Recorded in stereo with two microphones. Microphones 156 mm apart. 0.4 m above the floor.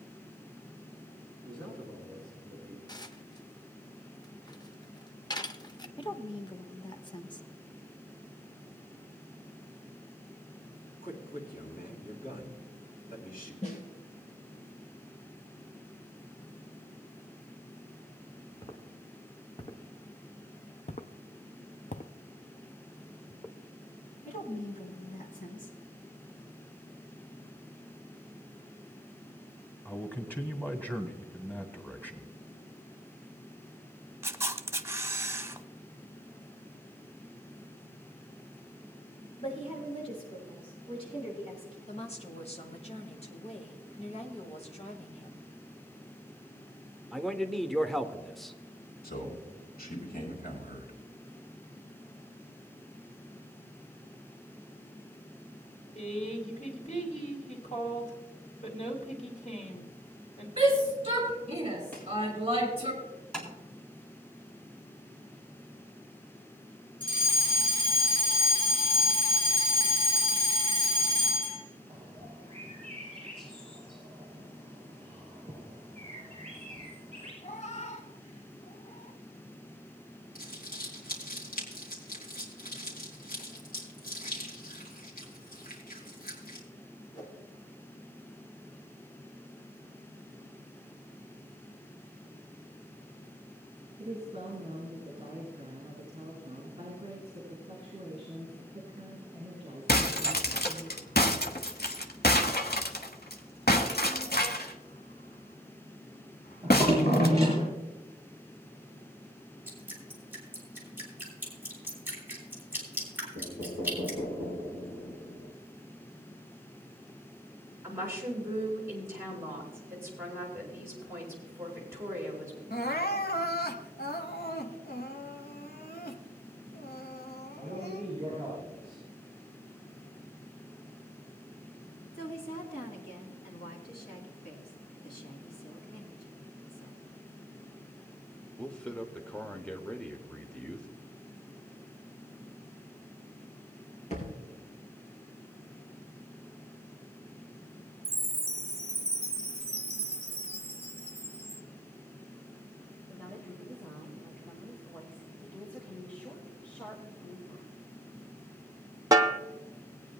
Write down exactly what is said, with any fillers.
result of all this. I don't mean to in that sense. Quick, quick, young man, your gun. Let me shoot you. I don't mean to in that sense. I will continue my journey in that direction. But he had religious scruples, which hindered the execution. The master was on the journey to Wei. Nirangyo was driving him. I'm going to need your help in this. So, she became a cowherd. Piggy, piggy, piggy, he called, but no piggy came. And Mister Penis, I'd like to... It is well known that the diaphragm of the telephone vibrates with the fluctuations of the current energizing. A mushroom boom in town lawns had sprung up at these points before Victoria was. Your help. So he sat down again and wiped his shaggy face with the shaggy silk handkerchief and said, "We'll fit up the car and get ready," agreed the youth. The valet drew his eye and a tremulous voice. The answer came in short, sharp,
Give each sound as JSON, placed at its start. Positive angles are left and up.
{"t": 1.4, "sound": "a man speaking", "side_deg": 10, "distance_m": 3.5}
{"t": 2.9, "sound": "dishes clattering", "side_deg": 25, "distance_m": 0.6}
{"t": 6.0, "sound": "a woman speaking", "side_deg": 30, "distance_m": 0.8}
{"t": 11.0, "sound": "a man speaking", "side_deg": 65, "distance_m": 2.5}
{"t": 13.6, "sound": "a snare drum", "side_deg": 45, "distance_m": 6.5}
{"t": 18.6, "sound": "footsteps", "side_deg": 25, "distance_m": 1.8}
{"t": 24.2, "sound": "a woman speaking", "side_deg": 55, "distance_m": 3.0}
{"t": 29.9, "sound": "a man speaking", "side_deg": 10, "distance_m": 1.5}
{"t": 34.2, "sound": "a camera shutter", "side_deg": -15, "distance_m": 0.5}
{"t": 39.4, "sound": "a woman speaking", "side_deg": 35, "distance_m": 6.0}
{"t": 41.9, "sound": "a woman speaking", "side_deg": 40, "distance_m": 1.6}
{"t": 47.1, "sound": "a man speaking", "side_deg": 0, "distance_m": 0.8}
{"t": 49.0, "sound": "a man speaking", "side_deg": 75, "distance_m": 3.5}
{"t": 56.0, "sound": "a woman speaking", "side_deg": 50, "distance_m": 2.0}
{"t": 60.6, "sound": "a shout", "side_deg": -35, "distance_m": 4.5}
{"t": 61.9, "sound": "chopping", "side_deg": 10, "distance_m": 5.0}
{"t": 63.3, "sound": "tapping", "side_deg": 5, "distance_m": 3.5}
{"t": 67.0, "sound": "a fire alarm", "side_deg": 35, "distance_m": 7.0}
{"t": 71.9, "sound": "a bird", "side_deg": -40, "distance_m": 4.5}
{"t": 77.4, "sound": "a cat meowing", "side_deg": 45, "distance_m": 1.1}
{"t": 80.3, "sound": "crumpling", "side_deg": 65, "distance_m": 3.5}
{"t": 87.1, "sound": "a whoosh", "side_deg": 25, "distance_m": 2.5}
{"t": 94.0, "sound": "a woman speaking", "side_deg": -35, "distance_m": 4.0}
{"t": 99.9, "sound": "breaking glass", "side_deg": 80, "distance_m": 1.0}
{"t": 106.6, "sound": "a drawer", "side_deg": -35, "distance_m": 6.0}
{"t": 109.7, "sound": "dripping", "side_deg": -15, "distance_m": 3.5}
{"t": 113.3, "sound": "knocking", "side_deg": 60, "distance_m": 3.5}
{"t": 117.8, "sound": "a woman speaking", "side_deg": -15, "distance_m": 4.5}
{"t": 122.7, "sound": "crying", "side_deg": 85, "distance_m": 1.0}
{"t": 127.6, "sound": "a man speaking", "side_deg": -35, "distance_m": 6.5}
{"t": 132.1, "sound": "a woman speaking", "side_deg": 70, "distance_m": 2.5}
{"t": 138.6, "sound": "a man speaking", "side_deg": 5, "distance_m": 1.0}
{"t": 144.1, "sound": "a thud", "side_deg": 45, "distance_m": 3.5}
{"t": 148.1, "sound": "a chime", "side_deg": -40, "distance_m": 0.9}
{"t": 153.1, "sound": "a woman speaking", "side_deg": 10, "distance_m": 1.6}
{"t": 159.1, "sound": "a snare drum", "side_deg": -25, "distance_m": 0.8}